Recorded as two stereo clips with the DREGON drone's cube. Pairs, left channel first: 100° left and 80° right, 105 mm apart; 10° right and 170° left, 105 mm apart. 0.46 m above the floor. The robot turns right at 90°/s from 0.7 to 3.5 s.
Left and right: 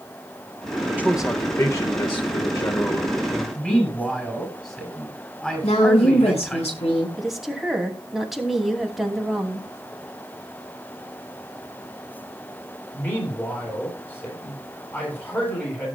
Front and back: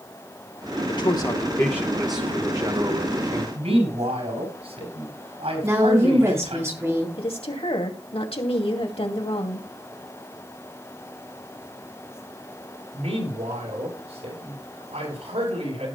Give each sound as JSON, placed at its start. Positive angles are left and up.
{"t": 0.9, "sound": "a man speaking", "azimuth_deg": -25, "distance_m": 1.2}
{"t": 3.5, "sound": "a man speaking", "azimuth_deg": 180, "distance_m": 5.5}
{"t": 5.6, "sound": "a woman speaking", "azimuth_deg": 110, "distance_m": 3.5}
{"t": 7.2, "sound": "a woman speaking", "azimuth_deg": 5, "distance_m": 2.5}
{"t": 12.9, "sound": "a man speaking", "azimuth_deg": 170, "distance_m": 8.5}